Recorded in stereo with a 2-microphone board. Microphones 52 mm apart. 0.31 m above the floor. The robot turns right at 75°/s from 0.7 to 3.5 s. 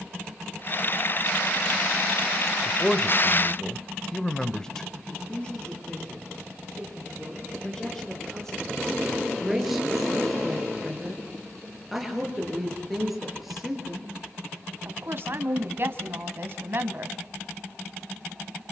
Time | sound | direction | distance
2.6 | a man speaking | 20° left (ahead or behind) | 1.1 m
5.0 | a man speaking | 20° left (ahead or behind) | 6.5 m
7.5 | a man speaking | 10° left (ahead or behind) | 8 m
9.4 | a woman speaking | 5° right (ahead or behind) | 7 m
14.8 | a woman speaking | 45° right (ahead or behind) | 1.9 m